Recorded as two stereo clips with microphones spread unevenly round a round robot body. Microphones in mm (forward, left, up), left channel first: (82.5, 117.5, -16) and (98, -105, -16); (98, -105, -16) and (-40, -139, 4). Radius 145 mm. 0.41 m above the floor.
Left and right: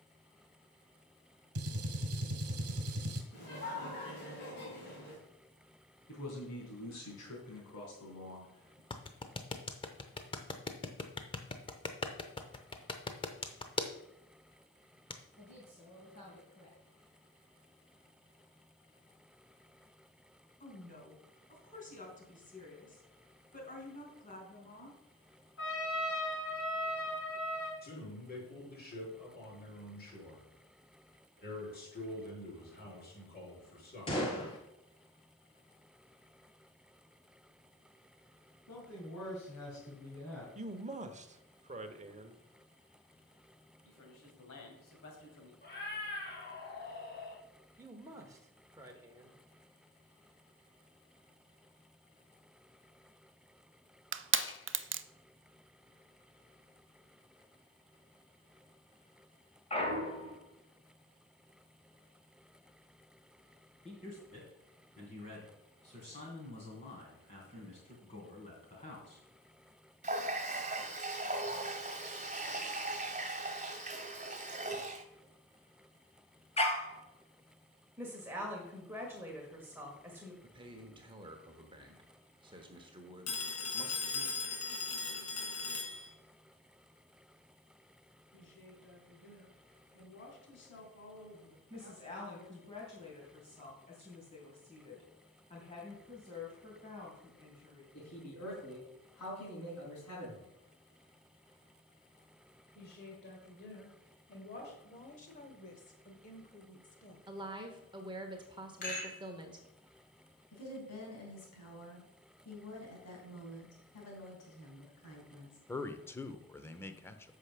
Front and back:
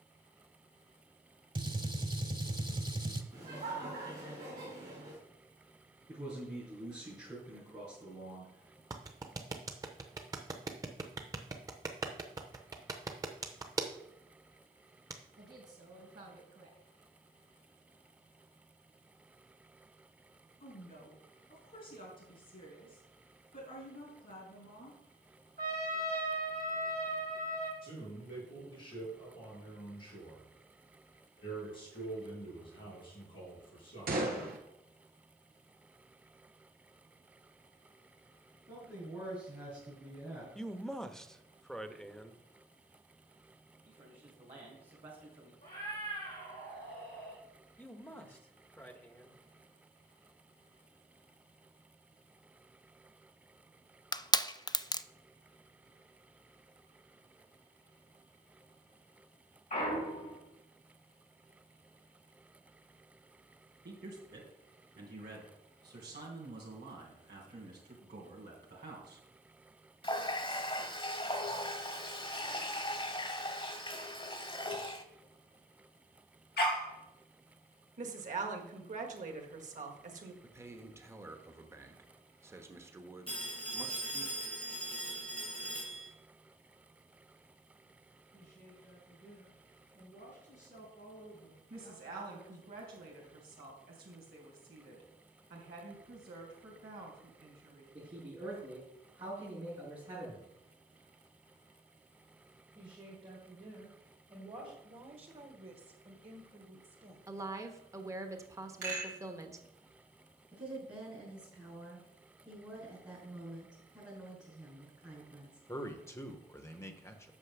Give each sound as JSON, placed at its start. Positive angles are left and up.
{"t": 1.6, "sound": "a gunshot", "azimuth_deg": -105, "distance_m": 1.4}
{"t": 3.3, "sound": "laughter", "azimuth_deg": 150, "distance_m": 3.5}
{"t": 6.1, "sound": "a man speaking", "azimuth_deg": 115, "distance_m": 3.5}
{"t": 8.9, "sound": "a clap", "azimuth_deg": 135, "distance_m": 0.6}
{"t": 15.4, "sound": "a woman speaking", "azimuth_deg": 160, "distance_m": 2.5}
{"t": 20.6, "sound": "a woman speaking", "azimuth_deg": 40, "distance_m": 4.5}
{"t": 25.6, "sound": "a trumpet", "azimuth_deg": 140, "distance_m": 5.0}
{"t": 27.8, "sound": "a man speaking", "azimuth_deg": 50, "distance_m": 6.0}
{"t": 34.1, "sound": "a gunshot", "azimuth_deg": 165, "distance_m": 1.1}
{"t": 38.7, "sound": "a man speaking", "azimuth_deg": 120, "distance_m": 3.5}
{"t": 40.5, "sound": "a man speaking", "azimuth_deg": -60, "distance_m": 0.9}
{"t": 43.9, "sound": "a man speaking", "azimuth_deg": 125, "distance_m": 2.5}
{"t": 45.6, "sound": "a cat meowing", "azimuth_deg": 55, "distance_m": 6.0}
{"t": 47.8, "sound": "a man speaking", "azimuth_deg": -25, "distance_m": 0.9}
{"t": 54.1, "sound": "crushing", "azimuth_deg": -50, "distance_m": 0.6}
{"t": 59.7, "sound": "a clunk", "azimuth_deg": 35, "distance_m": 3.0}
{"t": 63.9, "sound": "a man speaking", "azimuth_deg": 160, "distance_m": 2.5}
{"t": 70.0, "sound": "a running tap", "azimuth_deg": -30, "distance_m": 1.6}
{"t": 76.6, "sound": "a dog barking", "azimuth_deg": 30, "distance_m": 3.0}
{"t": 78.0, "sound": "a woman speaking", "azimuth_deg": -165, "distance_m": 1.5}
{"t": 80.4, "sound": "a man speaking", "azimuth_deg": -105, "distance_m": 1.1}
{"t": 83.3, "sound": "a phone ringing", "azimuth_deg": 85, "distance_m": 2.5}
{"t": 88.3, "sound": "a woman speaking", "azimuth_deg": 65, "distance_m": 2.5}
{"t": 91.7, "sound": "a woman speaking", "azimuth_deg": 165, "distance_m": 3.0}
{"t": 97.9, "sound": "a man speaking", "azimuth_deg": 120, "distance_m": 4.0}
{"t": 102.8, "sound": "a woman speaking", "azimuth_deg": 130, "distance_m": 1.9}
{"t": 104.8, "sound": "a woman speaking", "azimuth_deg": 145, "distance_m": 1.3}
{"t": 107.3, "sound": "a woman speaking", "azimuth_deg": -115, "distance_m": 1.1}
{"t": 108.8, "sound": "a rattle", "azimuth_deg": 150, "distance_m": 2.5}
{"t": 110.5, "sound": "a woman speaking", "azimuth_deg": 115, "distance_m": 4.0}
{"t": 115.7, "sound": "a man speaking", "azimuth_deg": 30, "distance_m": 0.8}